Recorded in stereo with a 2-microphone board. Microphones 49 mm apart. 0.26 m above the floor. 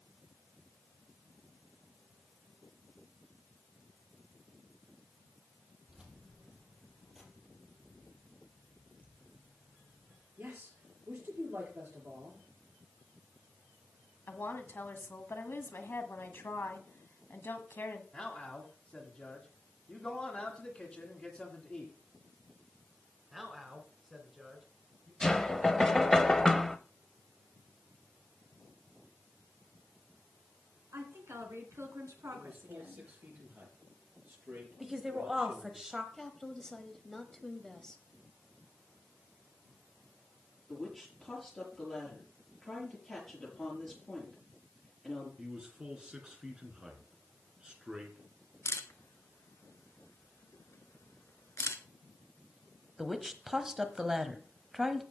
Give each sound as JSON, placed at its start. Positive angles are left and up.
{"t": 5.9, "sound": "keys jangling", "side_deg": -10, "distance_m": 4.5}
{"t": 10.4, "sound": "a man speaking", "side_deg": -45, "distance_m": 4.5}
{"t": 14.3, "sound": "a woman speaking", "side_deg": 50, "distance_m": 1.5}
{"t": 18.1, "sound": "a man speaking", "side_deg": 15, "distance_m": 2.0}
{"t": 23.3, "sound": "a man speaking", "side_deg": -15, "distance_m": 3.0}
{"t": 25.2, "sound": "knocking", "side_deg": 15, "distance_m": 0.6}
{"t": 30.9, "sound": "a woman speaking", "side_deg": -60, "distance_m": 2.5}
{"t": 32.3, "sound": "a man speaking", "side_deg": -50, "distance_m": 5.5}
{"t": 34.8, "sound": "a woman speaking", "side_deg": -15, "distance_m": 1.3}
{"t": 36.1, "sound": "a woman speaking", "side_deg": 15, "distance_m": 1.3}
{"t": 40.7, "sound": "a woman speaking", "side_deg": 10, "distance_m": 6.0}
{"t": 45.4, "sound": "a man speaking", "side_deg": -20, "distance_m": 3.0}
{"t": 48.6, "sound": "a camera shutter", "side_deg": 75, "distance_m": 1.0}
{"t": 53.0, "sound": "a woman speaking", "side_deg": -10, "distance_m": 1.1}